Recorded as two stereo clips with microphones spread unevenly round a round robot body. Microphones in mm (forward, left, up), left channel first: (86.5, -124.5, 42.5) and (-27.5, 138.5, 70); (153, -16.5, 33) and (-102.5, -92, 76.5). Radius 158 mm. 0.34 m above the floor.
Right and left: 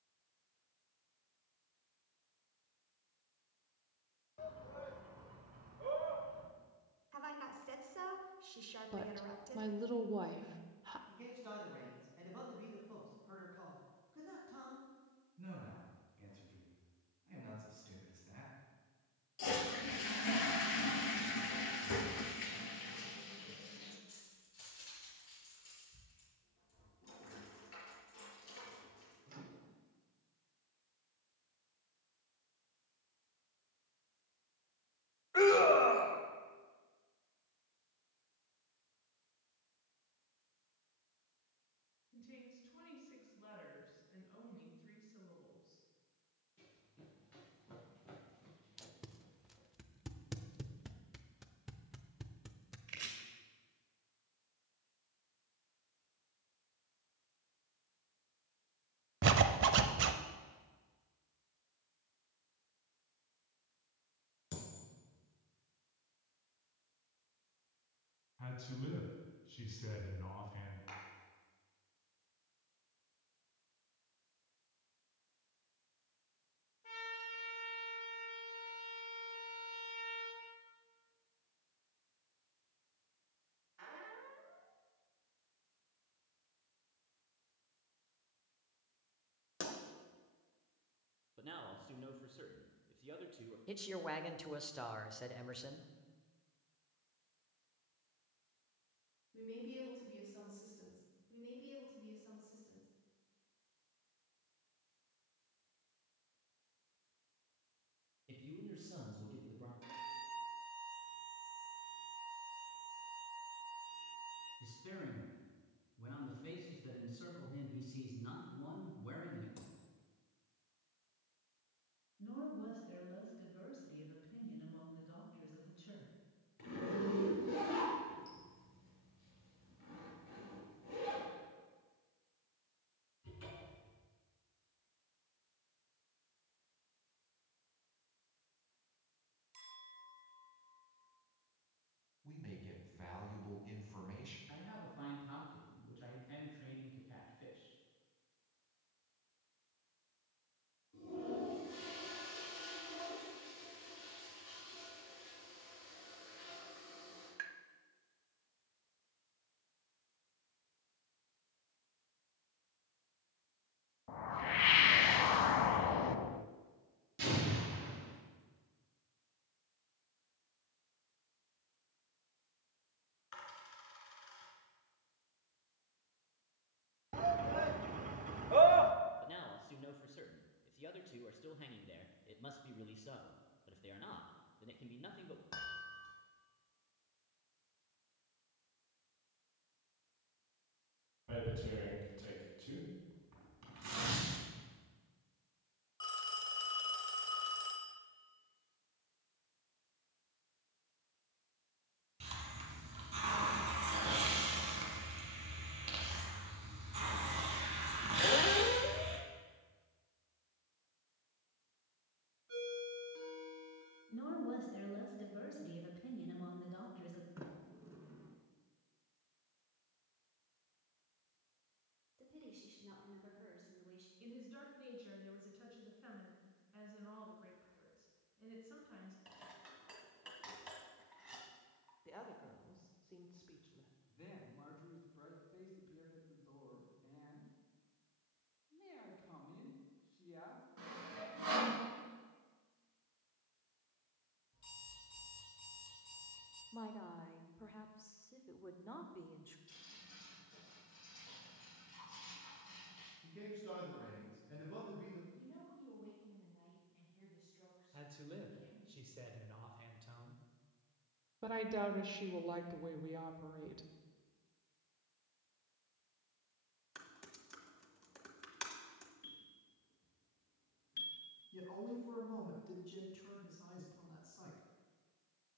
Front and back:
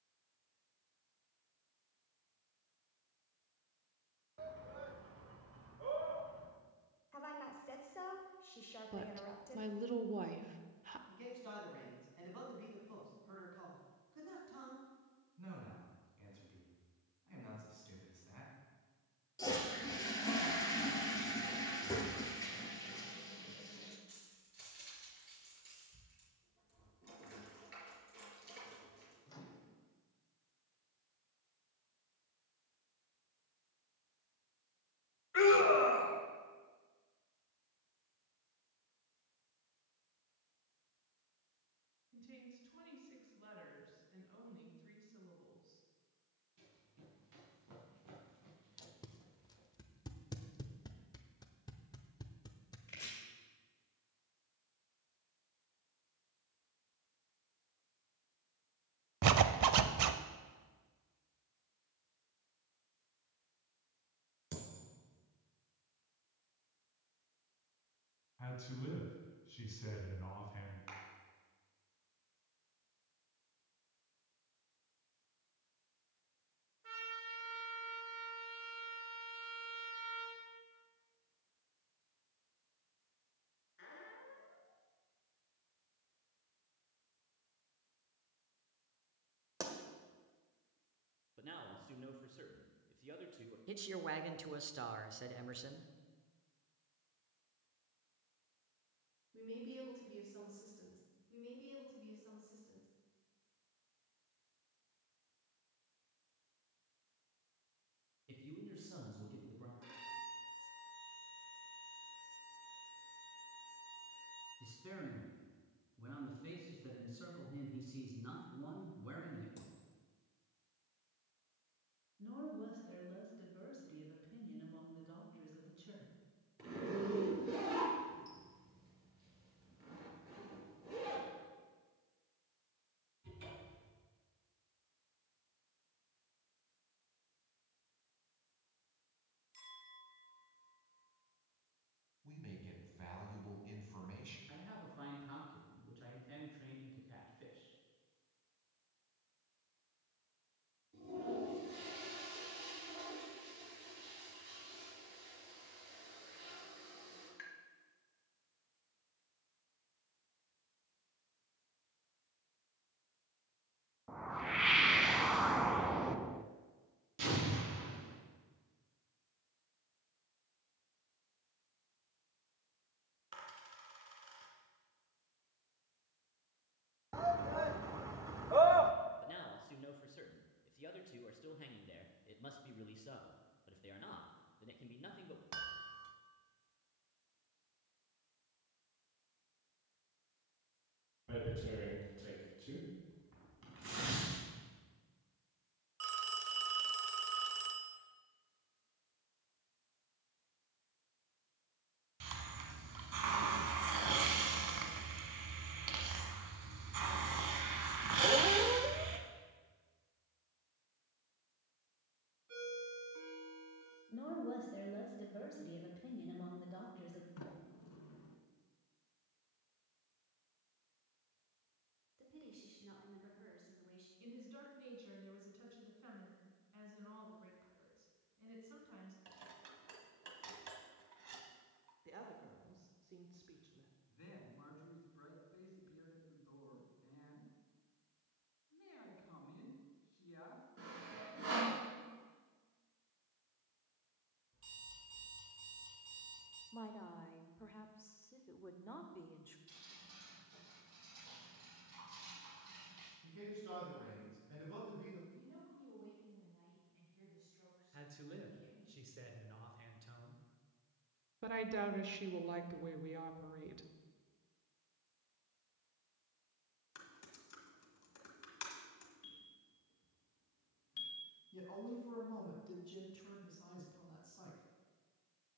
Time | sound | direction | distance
4.4 | a shout | 110° right | 1.5 m
7.1 | a woman speaking | 90° left | 1.5 m
8.9 | a woman speaking | 175° left | 0.9 m
11.1 | a man speaking | 165° right | 3.5 m
15.4 | a man speaking | straight behind | 4.5 m
19.4 | a toilet flushing | 60° right | 1.9 m
24.1 | keys jangling | 110° right | 5.5 m
29.3 | a microwave | 65° left | 1.1 m
35.3 | a scream | 5° left | 2 m
42.1 | a woman speaking | 115° right | 3.5 m
46.6 | running footsteps | 150° right | 6.5 m
48.8 | tape being pulled | 10° left | 0.8 m
52.9 | chopping | 85° left | 2 m
59.2 | a zipper | 165° left | 0.5 m
64.5 | a dropped coin | 110° right | 2 m
68.4 | a man speaking | 60° right | 3.5 m
70.9 | a clap | 140° right | 3.5 m
76.8 | a trumpet | 125° right | 2.5 m
83.8 | a squeak | 75° left | 0.9 m
89.6 | a pop | 80° right | 1.9 m
91.4 | a man speaking | 165° left | 1.0 m
93.7 | a man speaking | 145° right | 0.9 m
99.3 | a woman speaking | 125° right | 5.5 m
101.3 | a woman speaking | 145° right | 5 m
108.3 | a man speaking | straight behind | 2 m
109.8 | a violin | 145° left | 3.5 m
114.6 | a man speaking | 80° right | 5.5 m
119.6 | a dropped coin | 35° right | 2.5 m
122.2 | a woman speaking | 120° right | 4.5 m
126.6 | a zipper | 85° right | 5 m
133.2 | a cupboard door | 115° right | 5 m
139.5 | a clink | 140° left | 5 m
142.2 | a man speaking | 155° right | 3 m
144.5 | a man speaking | 120° right | 4.5 m
150.9 | a toilet flushing | 110° right | 3.5 m
157.4 | tapping | 70° left | 0.8 m
164.1 | a whoosh | 75° right | 0.5 m
167.2 | an explosion | 170° left | 5 m
173.3 | a dropped coin | 95° right | 2.5 m
177.1 | a shout | 110° left | 0.8 m
179.2 | a man speaking | 15° right | 1.0 m
185.5 | a chime | 145° right | 1.0 m
191.3 | tearing paper | 145° left | 4 m
196.0 | a phone ringing | 140° right | 1.1 m
202.2 | a hiss | 175° right | 1.4 m
208.2 | a squeak | 95° right | 0.8 m
212.5 | a ringtone | 160° left | 3 m
214.1 | a woman speaking | 50° right | 2.0 m
217.4 | a sliding door | 30° left | 1.2 m
222.2 | a woman speaking | 175° left | 1.8 m
224.2 | a woman speaking | 160° right | 3.5 m
229.2 | dishes clattering | 160° right | 1.8 m
232.1 | a woman speaking | 140° right | 1.2 m
234.1 | a man speaking | 5° left | 3 m
240.8 | sawing | 140° left | 4 m
244.5 | an alarm clock | 125° right | 4.5 m
246.7 | a woman speaking | 15° right | 1.2 m
249.7 | dripping | 135° right | 5.5 m
253.2 | a man speaking | 150° right | 4.5 m
255.3 | a woman speaking | 130° right | 3 m
257.9 | a man speaking | 175° right | 1.7 m
261.4 | a woman speaking | 175° right | 1.0 m
266.9 | typing on a keyboard | 20° left | 1.5 m
269.2 | a bell | 10° right | 2.5 m
271.5 | a woman speaking | 50° right | 3.5 m